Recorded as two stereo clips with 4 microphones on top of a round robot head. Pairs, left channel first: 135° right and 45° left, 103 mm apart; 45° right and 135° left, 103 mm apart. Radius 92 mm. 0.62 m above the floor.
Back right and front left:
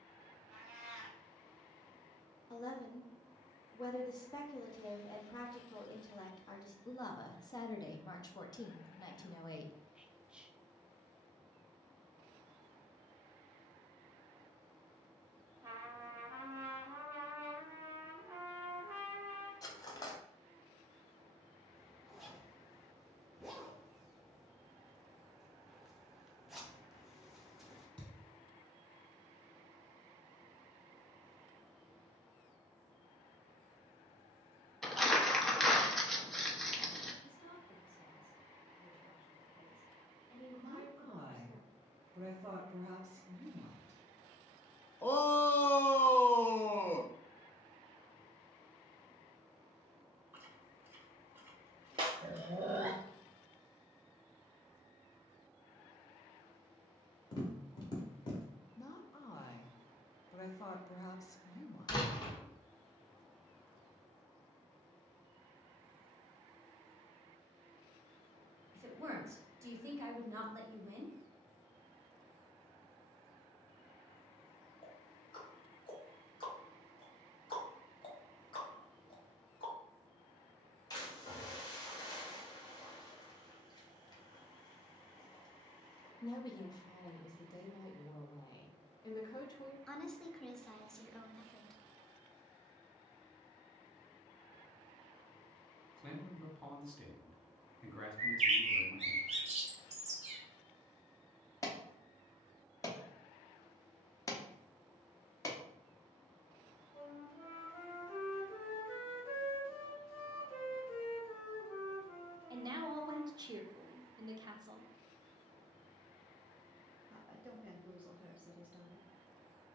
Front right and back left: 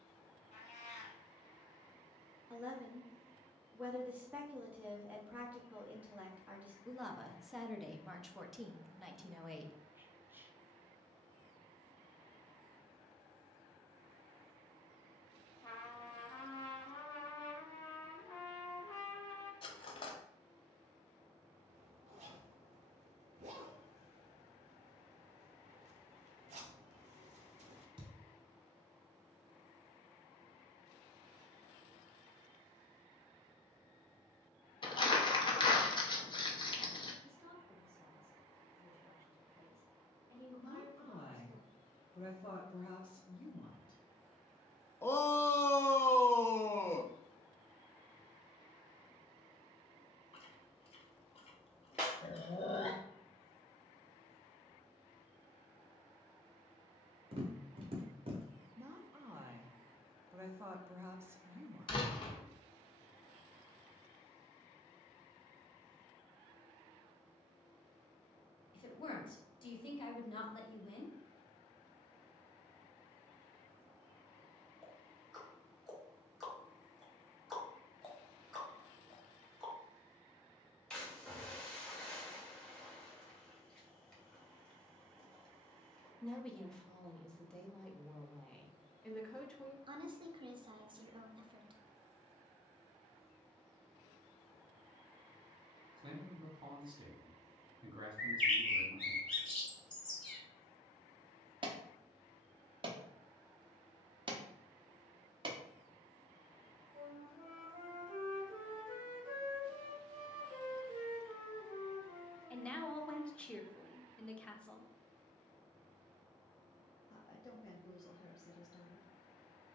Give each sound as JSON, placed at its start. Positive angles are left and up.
{"t": 0.5, "sound": "a cat meowing", "azimuth_deg": -35, "distance_m": 0.7}
{"t": 2.5, "sound": "a woman speaking", "azimuth_deg": -155, "distance_m": 1.1}
{"t": 6.8, "sound": "a woman speaking", "azimuth_deg": -140, "distance_m": 0.7}
{"t": 9.9, "sound": "whispering", "azimuth_deg": 110, "distance_m": 0.5}
{"t": 15.6, "sound": "a trumpet", "azimuth_deg": -15, "distance_m": 1.2}
{"t": 19.6, "sound": "cutlery clinking", "azimuth_deg": -80, "distance_m": 0.6}
{"t": 21.7, "sound": "a zipper", "azimuth_deg": 130, "distance_m": 0.6}
{"t": 28.0, "sound": "a thud", "azimuth_deg": 145, "distance_m": 0.5}
{"t": 34.8, "sound": "crumpling", "azimuth_deg": -50, "distance_m": 0.8}
{"t": 37.2, "sound": "a woman speaking", "azimuth_deg": -160, "distance_m": 1.7}
{"t": 40.6, "sound": "a woman speaking", "azimuth_deg": -20, "distance_m": 0.9}
{"t": 45.0, "sound": "a shout", "azimuth_deg": -85, "distance_m": 0.5}
{"t": 50.3, "sound": "chewing", "azimuth_deg": -25, "distance_m": 0.7}
{"t": 52.0, "sound": "breaking glass", "azimuth_deg": 65, "distance_m": 0.6}
{"t": 57.3, "sound": "tapping", "azimuth_deg": 175, "distance_m": 0.9}
{"t": 58.8, "sound": "a woman speaking", "azimuth_deg": -170, "distance_m": 0.7}
{"t": 61.9, "sound": "a door slam", "azimuth_deg": -85, "distance_m": 0.9}
{"t": 68.7, "sound": "a woman speaking", "azimuth_deg": -15, "distance_m": 1.1}
{"t": 74.8, "sound": "ticking", "azimuth_deg": -140, "distance_m": 1.6}
{"t": 80.9, "sound": "a splash", "azimuth_deg": -125, "distance_m": 1.4}
{"t": 86.2, "sound": "a woman speaking", "azimuth_deg": -125, "distance_m": 0.8}
{"t": 89.9, "sound": "a woman speaking", "azimuth_deg": 140, "distance_m": 0.7}
{"t": 96.0, "sound": "a man speaking", "azimuth_deg": 140, "distance_m": 1.4}
{"t": 98.2, "sound": "a bird", "azimuth_deg": 35, "distance_m": 0.9}
{"t": 101.6, "sound": "an alarm", "azimuth_deg": 170, "distance_m": 0.8}
{"t": 106.9, "sound": "a flute", "azimuth_deg": -175, "distance_m": 1.7}
{"t": 112.5, "sound": "a woman speaking", "azimuth_deg": 30, "distance_m": 0.7}
{"t": 117.1, "sound": "a woman speaking", "azimuth_deg": -25, "distance_m": 0.7}